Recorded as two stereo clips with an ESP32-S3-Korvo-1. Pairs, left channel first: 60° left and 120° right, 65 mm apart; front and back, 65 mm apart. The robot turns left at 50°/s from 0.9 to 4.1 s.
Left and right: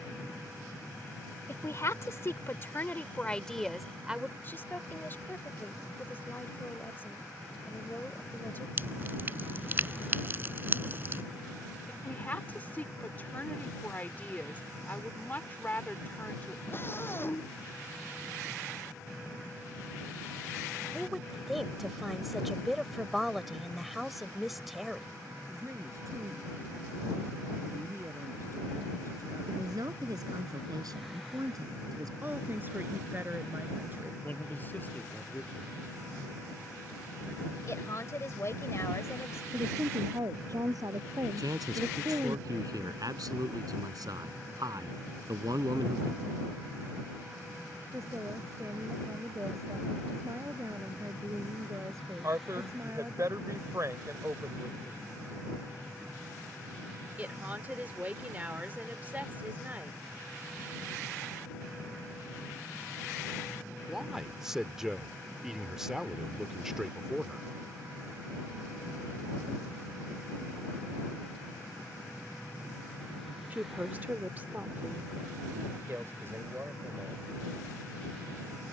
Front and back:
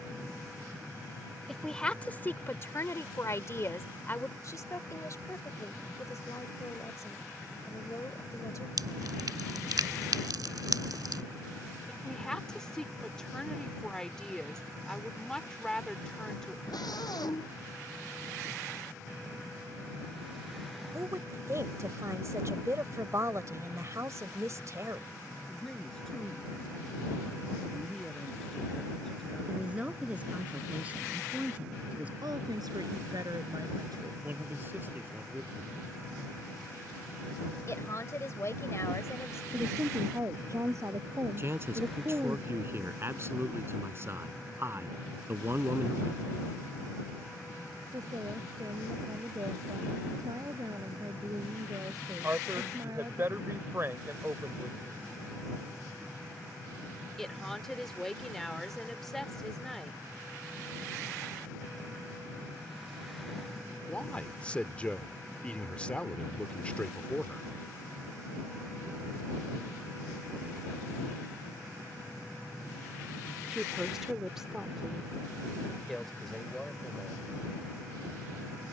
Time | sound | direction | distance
1.5 | a woman speaking | 85° left | ?
4.4 | a woman speaking | 10° left | ?
8.8 | dripping | 175° right | ?
11.9 | a woman speaking | 65° left | ?
16.7 | a scream | 5° left | ?
20.9 | a woman speaking | 155° left | ?
25.5 | a woman speaking | 80° right | ?
29.5 | a woman speaking | 110° right | ?
32.2 | a woman speaking | 175° right | ?
34.2 | a man speaking | 120° left | ?
37.7 | a woman speaking | 30° left | ?
39.5 | a woman speaking | 135° right | ?
41.4 | a man speaking | 130° right | ?
47.9 | a woman speaking | 160° right | ?
52.2 | a woman speaking | 140° right | ?
57.2 | a woman speaking | 80° right | ?
63.9 | a man speaking | 45° right | ?
73.5 | a woman speaking | 105° right | ?
75.9 | a man speaking | 85° right | ?